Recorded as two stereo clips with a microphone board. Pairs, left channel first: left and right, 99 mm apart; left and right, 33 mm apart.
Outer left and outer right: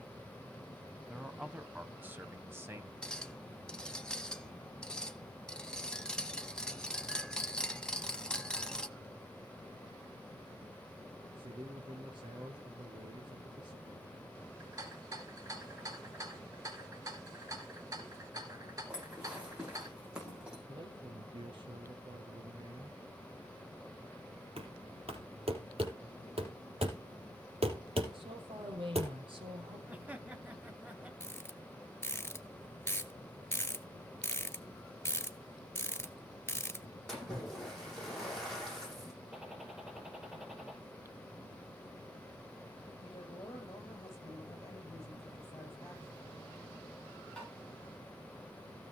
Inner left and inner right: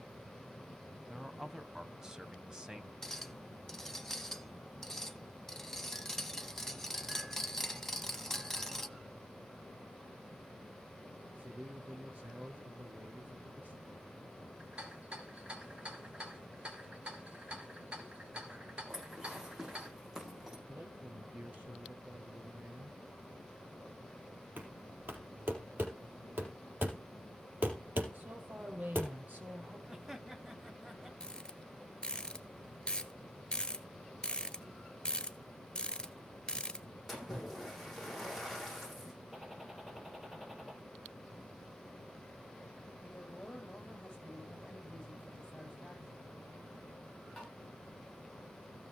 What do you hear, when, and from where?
1.1 s a man speaking: 5° right (ahead or behind), 1.5 m; by 2.9 s 25° right (ahead or behind), 1.2 m
3.0 s a clink: 10° left (ahead or behind), 0.8 m
11.3 s a man speaking: 55° right (ahead or behind), 3 m
14.6 s a rattle: 35° right (ahead or behind), 2.5 m
18.9 s dishes clattering: 10° right (ahead or behind), 6 m
20.7 s a man speaking: 55° right (ahead or behind), 3.5 m
24.6 s knocking: 80° right, 4 m
28.1 s a woman speaking: 60° right (ahead or behind), 5.5 m
29.9 s laughter: 15° right (ahead or behind), 1.7 m
31.2 s a rattle: 25° left (ahead or behind), 1.2 m
37.1 s a splash: 5° left (ahead or behind), 9 m
39.3 s a gunshot: 5° right (ahead or behind), 4 m
43.0 s a woman speaking: 40° left (ahead or behind), 5.5 m
47.4 s tapping: 10° left (ahead or behind), 6 m